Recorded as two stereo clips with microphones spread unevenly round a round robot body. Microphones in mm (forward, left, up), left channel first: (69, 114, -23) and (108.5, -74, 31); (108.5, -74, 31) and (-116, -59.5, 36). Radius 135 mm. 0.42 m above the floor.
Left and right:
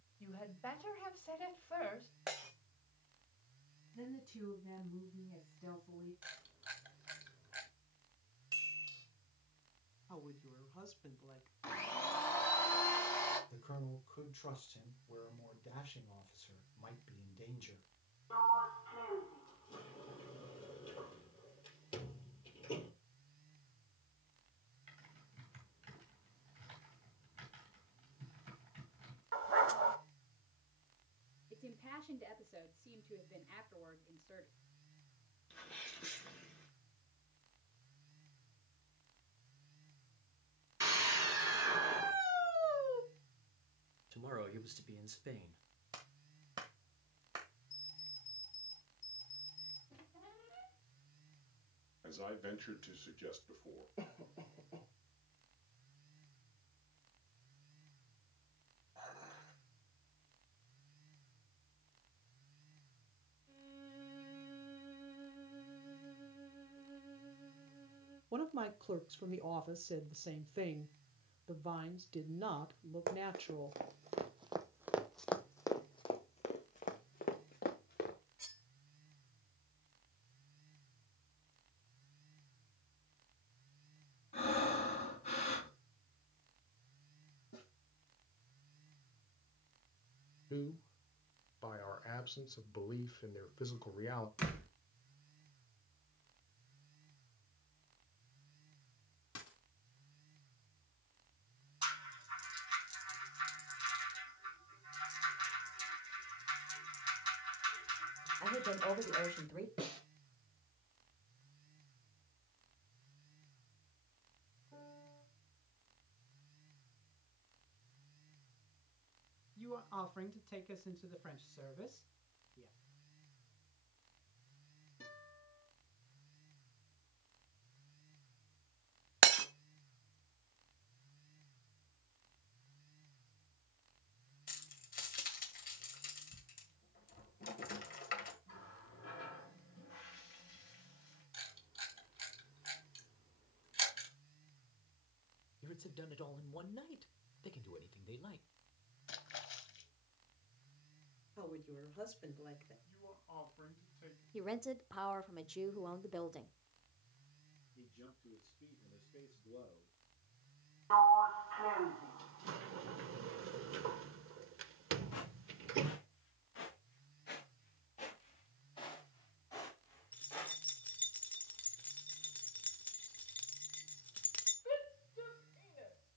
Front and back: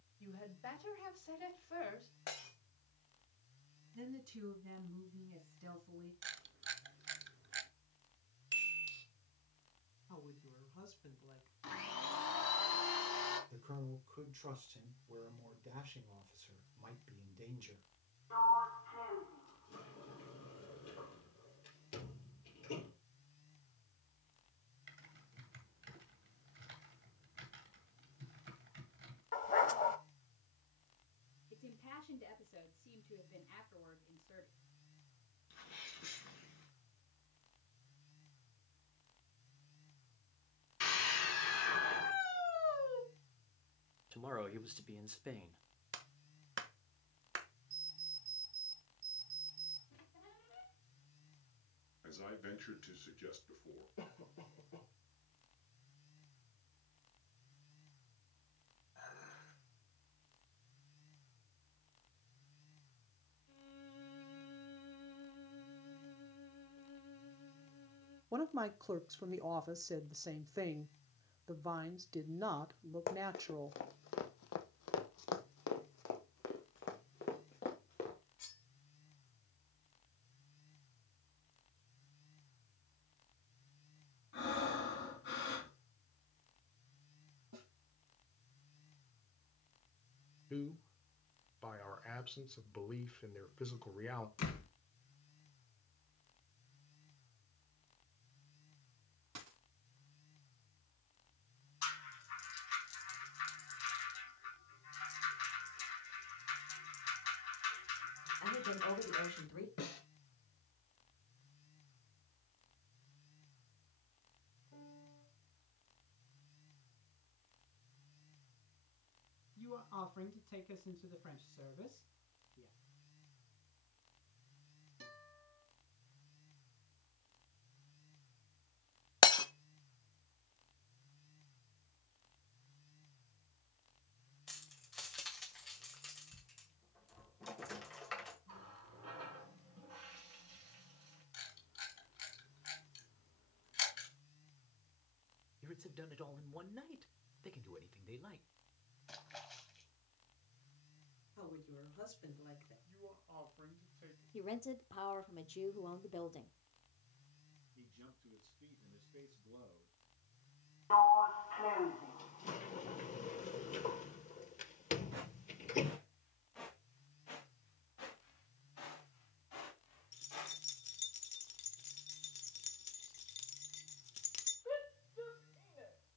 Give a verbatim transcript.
You had better have said it first. Then the two of them, moving as stealthily. How would your husband like? The colonel could trust him where a more dashing officer might be in danger. Doors closing. Its impassioned episodes seem to have been afterward inserted. Tomorrow he was to be in Spain. As I ventured to suggest before, one of my clerks from the office said the same thing. The vines did not look natural. Who, by our absence of belief in their physical reality, I had been over the ocean three You are offering to take us into the French service? Yeah. Pirates have done it all in one night. They can do anything they like. How would your husband like that? You are offering to take... He rented power from a Jew who owned the building. He jumped to his feet and his face glowed. Doors closing.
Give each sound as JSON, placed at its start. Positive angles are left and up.
{"t": 0.2, "sound": "a woman speaking", "azimuth_deg": 30, "distance_m": 2.5}
{"t": 2.3, "sound": "breaking glass", "azimuth_deg": 10, "distance_m": 4.0}
{"t": 3.9, "sound": "a woman speaking", "azimuth_deg": -170, "distance_m": 4.0}
{"t": 6.2, "sound": "a camera shutter", "azimuth_deg": -175, "distance_m": 0.6}
{"t": 8.5, "sound": "a chime", "azimuth_deg": -160, "distance_m": 1.2}
{"t": 10.1, "sound": "a woman speaking", "azimuth_deg": 20, "distance_m": 3.5}
{"t": 11.6, "sound": "a blender", "azimuth_deg": 30, "distance_m": 2.5}
{"t": 13.5, "sound": "a man speaking", "azimuth_deg": 130, "distance_m": 2.0}
{"t": 18.3, "sound": "a sliding door", "azimuth_deg": 35, "distance_m": 3.0}
{"t": 24.9, "sound": "typing on a keyboard", "azimuth_deg": -150, "distance_m": 2.5}
{"t": 29.3, "sound": "a dog barking", "azimuth_deg": -60, "distance_m": 1.0}
{"t": 31.5, "sound": "a woman speaking", "azimuth_deg": 10, "distance_m": 5.5}
{"t": 35.5, "sound": "a sneeze", "azimuth_deg": 25, "distance_m": 5.5}
{"t": 40.8, "sound": "a scream", "azimuth_deg": 0, "distance_m": 6.0}
{"t": 44.1, "sound": "a man speaking", "azimuth_deg": -100, "distance_m": 1.2}
{"t": 45.9, "sound": "a clap", "azimuth_deg": -160, "distance_m": 1.1}
{"t": 47.7, "sound": "an alarm clock", "azimuth_deg": 165, "distance_m": 3.5}
{"t": 49.9, "sound": "a squeak", "azimuth_deg": 5, "distance_m": 6.5}
{"t": 52.0, "sound": "a man speaking", "azimuth_deg": -10, "distance_m": 6.5}
{"t": 54.0, "sound": "a cough", "azimuth_deg": 0, "distance_m": 5.5}
{"t": 59.0, "sound": "dishes clattering", "azimuth_deg": -5, "distance_m": 6.5}
{"t": 63.5, "sound": "a violin", "azimuth_deg": -5, "distance_m": 4.5}
{"t": 68.3, "sound": "a woman speaking", "azimuth_deg": -135, "distance_m": 0.8}
{"t": 73.1, "sound": "running footsteps", "azimuth_deg": -50, "distance_m": 1.6}
{"t": 78.4, "sound": "cutlery clinking", "azimuth_deg": 0, "distance_m": 4.5}
{"t": 84.3, "sound": "breathing", "azimuth_deg": 50, "distance_m": 2.5}
{"t": 87.5, "sound": "a snare drum", "azimuth_deg": 155, "distance_m": 4.0}
{"t": 90.5, "sound": "a man speaking", "azimuth_deg": 80, "distance_m": 1.3}
{"t": 94.4, "sound": "a door slam", "azimuth_deg": 20, "distance_m": 3.0}
{"t": 99.3, "sound": "a dropped coin", "azimuth_deg": 145, "distance_m": 3.0}
{"t": 101.8, "sound": "a rattle", "azimuth_deg": -15, "distance_m": 5.5}
{"t": 108.4, "sound": "a woman speaking", "azimuth_deg": 0, "distance_m": 6.5}
{"t": 109.8, "sound": "a snare drum", "azimuth_deg": -15, "distance_m": 4.5}
{"t": 114.7, "sound": "a piano", "azimuth_deg": 20, "distance_m": 5.5}
{"t": 119.6, "sound": "a man speaking", "azimuth_deg": 15, "distance_m": 3.5}
{"t": 125.0, "sound": "a guitar", "azimuth_deg": 180, "distance_m": 3.5}
{"t": 129.2, "sound": "breaking glass", "azimuth_deg": -75, "distance_m": 0.7}
{"t": 134.5, "sound": "keys jangling", "azimuth_deg": 85, "distance_m": 1.6}
{"t": 138.5, "sound": "a running tap", "azimuth_deg": 145, "distance_m": 3.0}
{"t": 141.3, "sound": "a camera shutter", "azimuth_deg": -15, "distance_m": 3.5}
{"t": 145.6, "sound": "a man speaking", "azimuth_deg": 90, "distance_m": 0.9}
{"t": 149.1, "sound": "a splash", "azimuth_deg": 85, "distance_m": 0.8}
{"t": 151.4, "sound": "a woman speaking", "azimuth_deg": 10, "distance_m": 6.5}
{"t": 152.8, "sound": "a man speaking", "azimuth_deg": 130, "distance_m": 2.5}
{"t": 154.3, "sound": "a woman speaking", "azimuth_deg": 35, "distance_m": 0.9}
{"t": 157.8, "sound": "a man speaking", "azimuth_deg": 155, "distance_m": 3.5}
{"t": 160.9, "sound": "a sliding door", "azimuth_deg": -60, "distance_m": 0.6}
{"t": 165.1, "sound": "footsteps", "azimuth_deg": 125, "distance_m": 2.0}
{"t": 170.1, "sound": "keys jangling", "azimuth_deg": 40, "distance_m": 0.9}
{"t": 174.7, "sound": "a shout", "azimuth_deg": 75, "distance_m": 2.0}